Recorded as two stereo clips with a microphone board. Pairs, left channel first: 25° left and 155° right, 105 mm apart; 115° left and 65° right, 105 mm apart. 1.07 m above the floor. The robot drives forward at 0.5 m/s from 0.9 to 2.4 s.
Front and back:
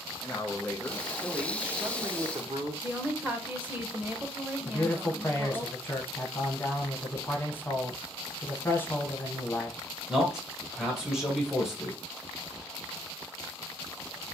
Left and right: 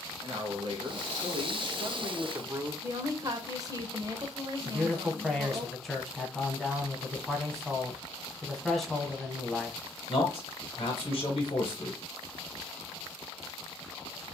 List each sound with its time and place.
0.2 s a man speaking: 45° right, 0.7 m; by 2.7 s 130° right, 0.6 m
2.8 s a woman speaking: 95° right, 0.6 m
4.7 s a man speaking: 30° left, 0.7 m
10.1 s a man speaking: 120° left, 1.1 m